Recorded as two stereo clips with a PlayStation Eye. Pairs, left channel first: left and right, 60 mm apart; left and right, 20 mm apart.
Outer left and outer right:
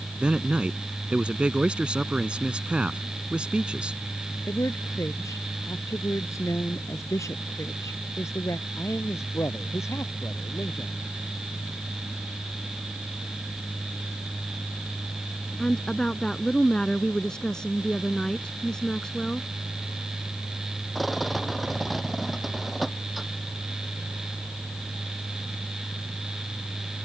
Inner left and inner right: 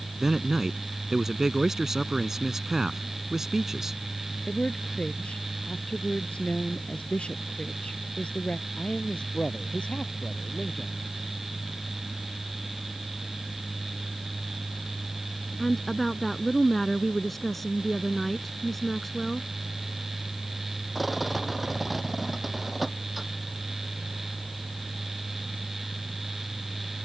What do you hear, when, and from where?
0.2 s a man speaking: 20° right (ahead or behind)
4.5 s a woman speaking: 70° left (ahead or behind)
8.8 s a man speaking: 60° left (ahead or behind)
15.6 s a woman speaking: 15° left (ahead or behind)
20.9 s a rattle: centre (ahead or behind)